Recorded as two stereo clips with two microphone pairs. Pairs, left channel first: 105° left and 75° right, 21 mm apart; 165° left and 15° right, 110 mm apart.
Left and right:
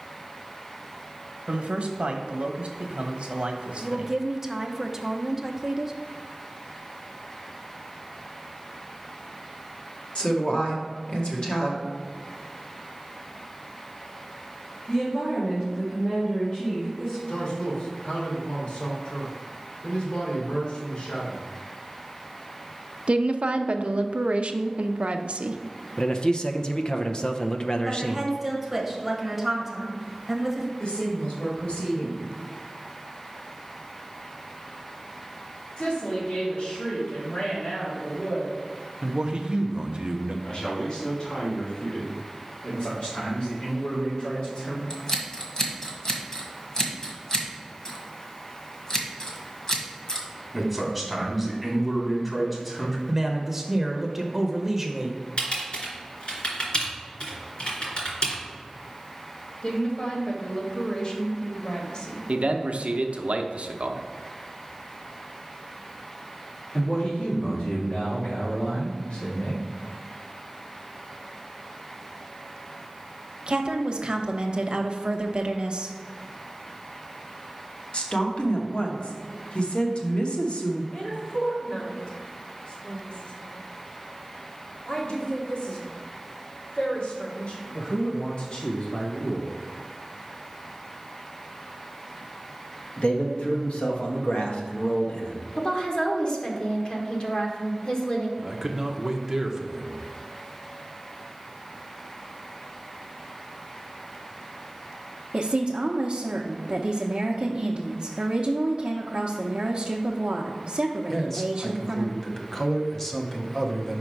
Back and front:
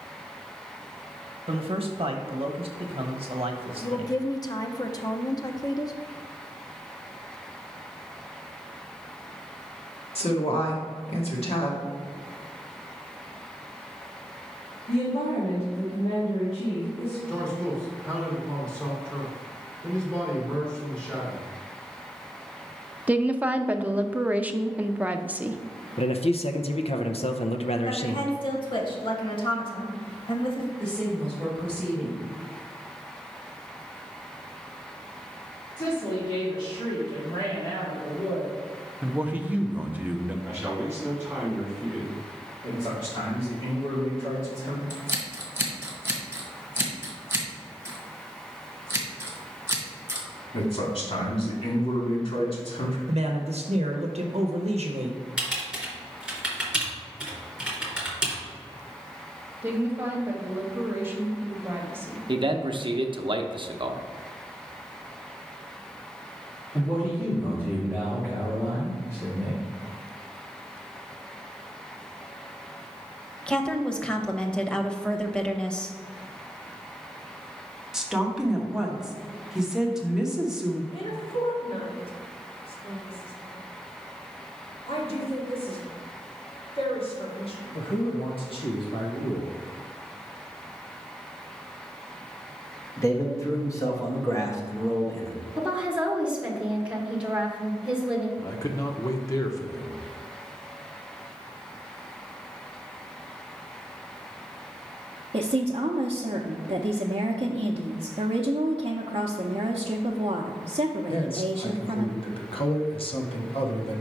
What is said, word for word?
From the first bite, the locust becomes a lifeless thing. You will give me time for atonement, I pleaded. So do I, answered Tal. The environment of the Commander-in-Chief is... George Wolf pounded upon the soft turf, and his body emerged from the shadow. Dignified by deliberation and privacy. But in a few seconds he recovered himself and looked rather ashamed. But the head still twitched like an automaton, and with it the signals were proceeding. Cicely gave a shriek and ran out of the wood. And what are you going to do? I shall waste no time, your feet. In such times, the inwardly tries to tempt. In such times, the inwardly tried to tempt. The man with the sneer looked him over leisurely. Dignified by deliberation and privacy. He then proceeded to light the cigar. And what are you going to do now, Caroline? said Nick. Catherine was complimented out of further bitterness. Stopping at once, he said to Missus Sue, in a fortnight, I do think this is very strange. But who would want to choose by rule? David threw himself on the grass and rolled in. Papa has always spent the income he derived from his living. I could not wait there for him. It seems almost certain that these American Indians originally came across the narrow strip of water separating Asia from... the color is something other than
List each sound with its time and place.
1.5 s a man speaking: 50° right, 1.1 m
3.8 s a woman speaking: 145° right, 0.7 m
10.2 s a woman speaking: 140° left, 1.8 m
14.9 s a woman speaking: 140° left, 2.0 m
17.3 s a man speaking: 85° left, 3 m
23.1 s a woman speaking: 95° right, 0.5 m
26.0 s a man speaking: 150° left, 0.6 m
27.9 s a woman speaking: 155° right, 1.5 m
30.8 s a woman speaking: 80° left, 3 m
35.8 s a woman speaking: 120° left, 2.0 m
39.0 s a man speaking: 85° right, 0.7 m
40.5 s a man speaking: 65° left, 2 m
42.6 s a man speaking: 130° left, 2.5 m
44.9 s scissors: 55° left, 1.5 m
50.5 s a man speaking: 170° right, 2.5 m
53.1 s a man speaking: straight ahead, 0.7 m
55.4 s typing on a keyboard: 70° left, 3 m
59.6 s a woman speaking: 55° left, 1.3 m
62.3 s a man speaking: 60° right, 0.7 m
66.7 s a man speaking: 95° left, 2.5 m
73.5 s a woman speaking: 115° right, 0.9 m
77.9 s a woman speaking: 70° left, 1.1 m
80.9 s a woman speaking: 135° left, 2 m
87.7 s a man speaking: 135° left, 1.4 m
93.0 s a man speaking: 105° left, 1.4 m
95.6 s a woman speaking: 65° left, 1.2 m
98.4 s a man speaking: 145° right, 0.9 m
105.3 s a woman speaking: 45° right, 0.6 m
111.1 s a man speaking: 175° left, 1.0 m